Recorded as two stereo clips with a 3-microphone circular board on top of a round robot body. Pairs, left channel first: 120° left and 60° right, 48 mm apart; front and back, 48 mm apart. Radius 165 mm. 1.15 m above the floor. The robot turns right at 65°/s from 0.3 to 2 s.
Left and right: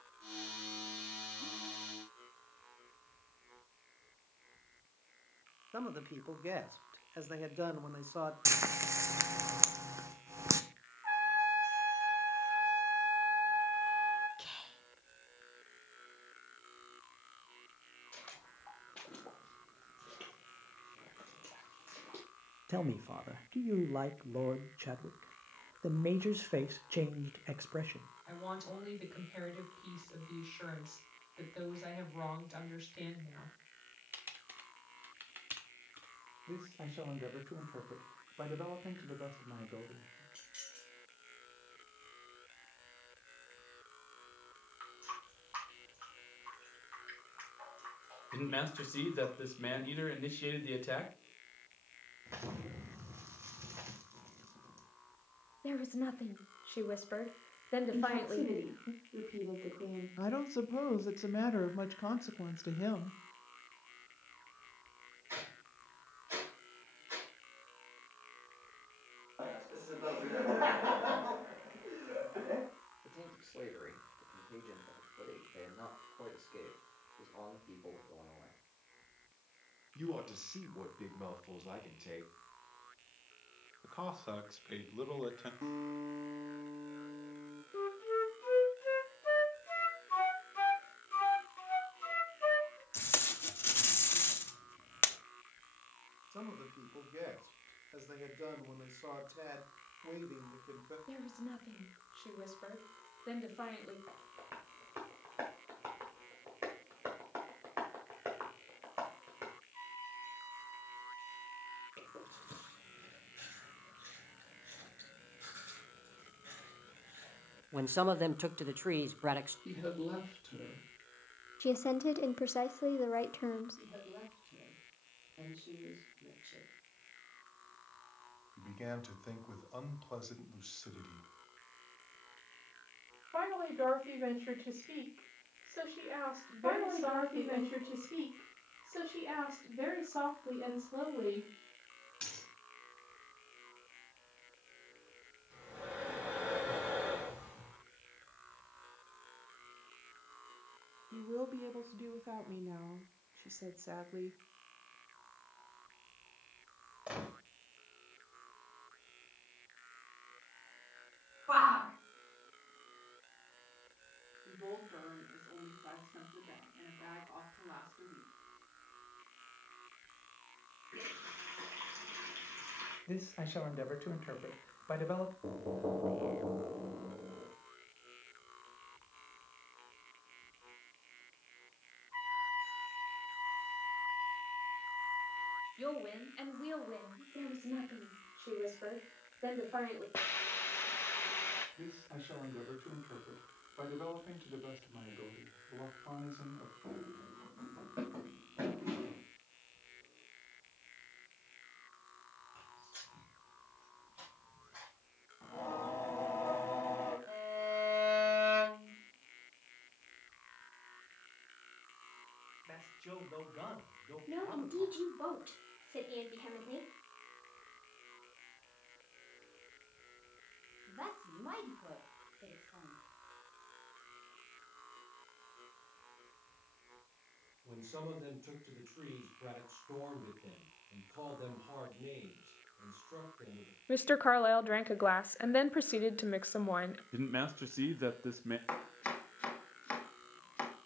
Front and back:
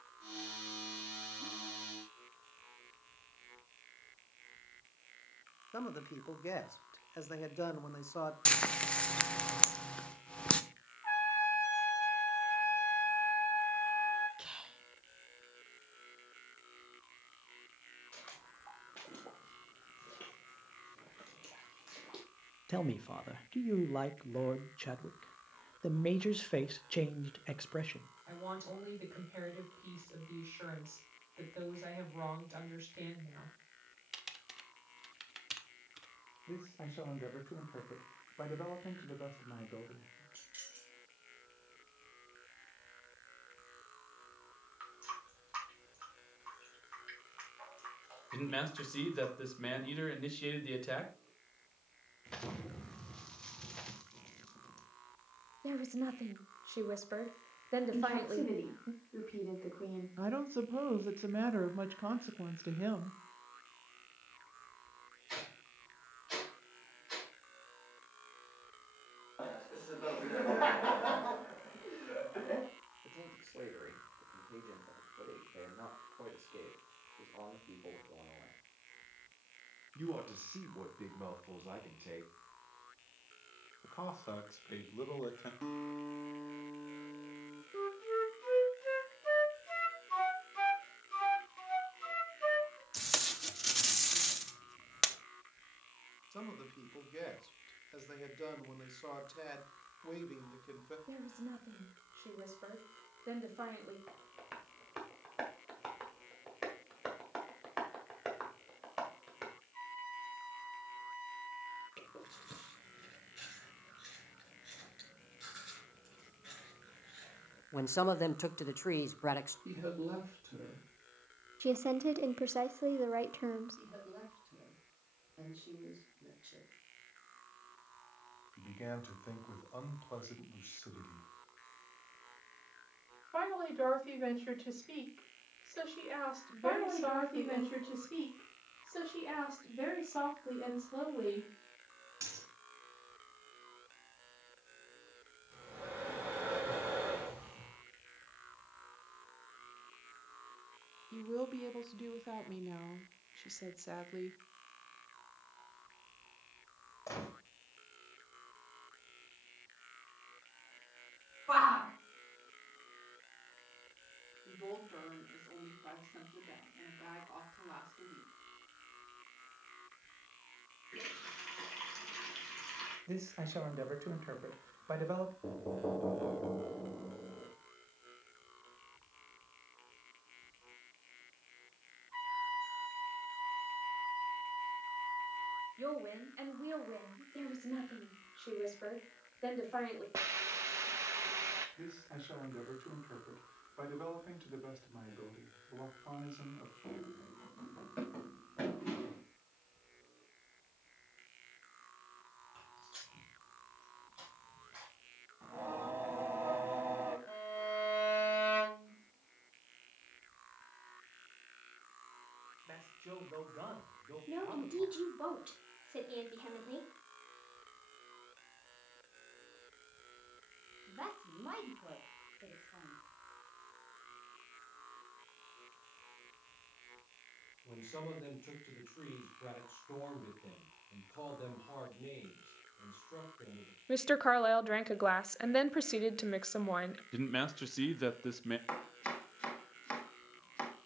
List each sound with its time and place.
5.7 s a man speaking: 20° right, 0.8 m
8.4 s frying: 65° right, 0.6 m
11.0 s a trumpet: 30° right, 1.7 m
14.4 s whispering: 130° right, 0.6 m
18.1 s footsteps: 65° left, 2.0 m; by 22.2 s 105° right, 1.9 m
22.7 s a man speaking: 70° right, 0.6 m
28.3 s a woman speaking: 140° right, 4 m
34.1 s typing on a keyboard: 95° right, 1.4 m
36.5 s a man speaking: 40° right, 1.2 m
40.3 s keys jangling: 125° right, 2.5 m
44.8 s a running tap: 110° right, 3.5 m
48.3 s a man speaking: 80° left, 1.4 m
52.3 s an explosion: 75° right, 1.5 m
55.6 s a woman speaking: 170° left, 0.9 m
57.9 s a woman speaking: 60° right, 5 m
60.2 s a woman speaking: 135° left, 0.6 m
65.3 s a whoosh: 90° right, 5.5 m
69.4 s laughter: 65° right, 2.5 m
73.0 s a man speaking: 145° right, 3 m
80.0 s a man speaking: 130° right, 1.7 m
83.8 s a man speaking: 20° left, 1.3 m
85.6 s a guitar: 80° right, 0.7 m
87.7 s a flute: 70° left, 0.7 m
92.9 s tape being pulled: 85° left, 1.0 m
96.3 s a man speaking: 80° right, 1.9 m
101.1 s a woman speaking: 150° right, 2.5 m
104.1 s tapping: 90° right, 1.7 m
109.7 s a trumpet: 40° right, 5.5 m
112.0 s chewing: 95° right, 4.5 m
117.7 s a man speaking: 20° right, 0.6 m
119.7 s a woman speaking: 150° right, 2.5 m
121.6 s a woman speaking: 150° left, 0.5 m
123.8 s a woman speaking: 115° right, 3 m
128.6 s a man speaking: 40° left, 2 m
133.3 s a woman speaking: 95° right, 5.5 m
136.6 s a woman speaking: 80° right, 3.5 m
142.2 s a dropped coin: 165° right, 3 m
145.5 s breathing: 125° right, 4.5 m
151.1 s a woman speaking: 95° right, 0.9 m
157.1 s a gunshot: 5° left, 2 m
161.5 s a shout: 85° right, 5 m
164.4 s a woman speaking: 85° right, 5 m
170.9 s a running tap: 80° right, 3.5 m
173.1 s a man speaking: 165° left, 1.4 m
175.4 s knocking: 75° right, 2.0 m
182.1 s a trumpet: 95° right, 6.5 m
185.8 s a woman speaking: 155° right, 2.5 m
187.3 s a woman speaking: 85° right, 5 m
190.1 s a hiss: 165° left, 0.7 m
191.8 s a man speaking: 110° right, 5 m
196.8 s running footsteps: 50° right, 3.5 m; by 199.2 s 80° right, 5.5 m
202.6 s footsteps: 100° right, 2.5 m; by 204.9 s 120° right, 3.5 m
205.4 s singing: 145° left, 1.4 m
207.3 s a violin: 45° right, 3 m
212.7 s a man speaking: 135° right, 2.5 m
214.3 s a woman speaking: 110° right, 4 m
220.9 s a woman speaking: 115° right, 1.7 m
227.6 s a man speaking: 45° right, 4 m
233.9 s a woman speaking: 80° left, 0.6 m
237.1 s a man speaking: 85° right, 0.5 m
238.7 s chopping: 65° left, 1.7 m